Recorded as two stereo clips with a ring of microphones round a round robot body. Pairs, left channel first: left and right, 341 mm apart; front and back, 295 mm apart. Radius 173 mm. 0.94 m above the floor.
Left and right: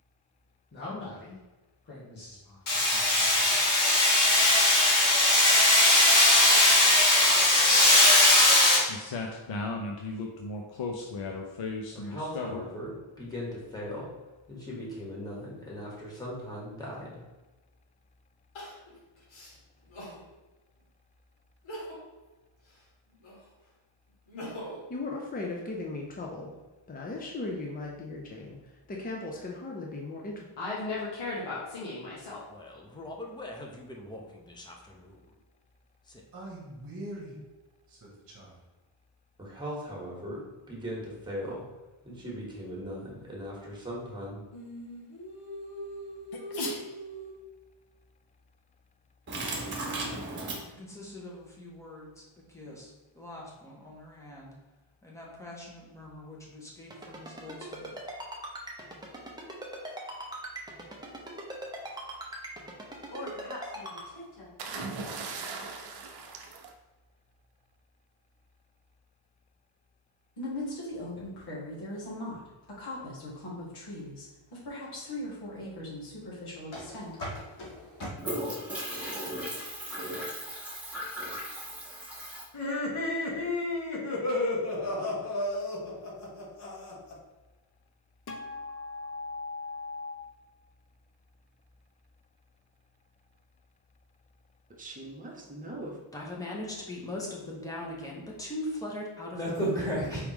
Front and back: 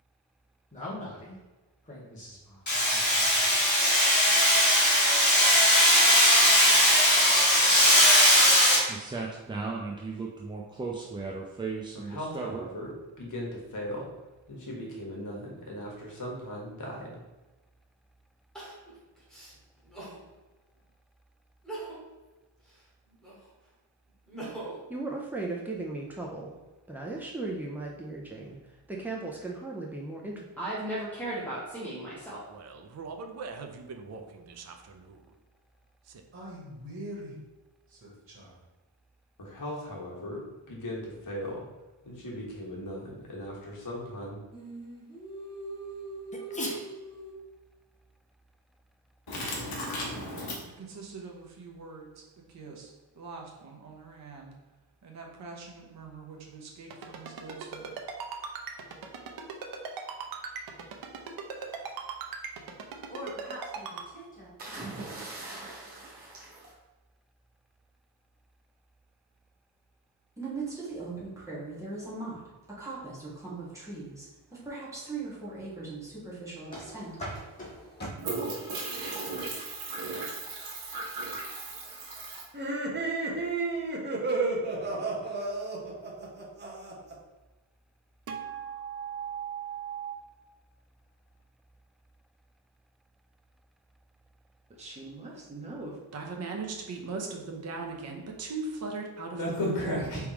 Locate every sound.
0.7 s a man speaking: 50° left, 1.1 m
2.7 s hammering: 55° left, 2 m
8.9 s a man speaking: 105° left, 0.6 m
11.9 s a man speaking: 10° left, 1.4 m
18.6 s crying: 90° left, 1.9 m
24.9 s a woman speaking: 105° left, 0.6 m
30.6 s a woman speaking: 85° left, 1.1 m
32.5 s a man speaking: 165° left, 0.6 m
36.3 s a man speaking: 135° right, 1.3 m
39.4 s a man speaking: 15° right, 1.3 m
44.5 s singing: 80° left, 1.5 m
46.3 s a sneeze: 65° left, 1.1 m
49.3 s cutlery clinking: 30° right, 0.9 m
50.7 s a woman speaking: 170° left, 1.0 m
56.9 s a ringtone: 170° right, 0.6 m
63.1 s a woman speaking: 65° left, 2 m
64.6 s a splash: 115° right, 0.6 m
70.4 s a woman speaking: 100° left, 2 m
76.7 s running footsteps: 70° left, 2 m; by 78.1 s 45° left, 1.5 m
78.2 s a toilet flushing: 175° right, 1.3 m
82.5 s laughter: 125° left, 1.3 m
88.3 s a guitar: 140° left, 0.6 m
94.7 s a woman speaking: 135° right, 0.8 m
96.1 s a woman speaking: 170° left, 0.9 m
99.3 s a crack: 10° left, 1.3 m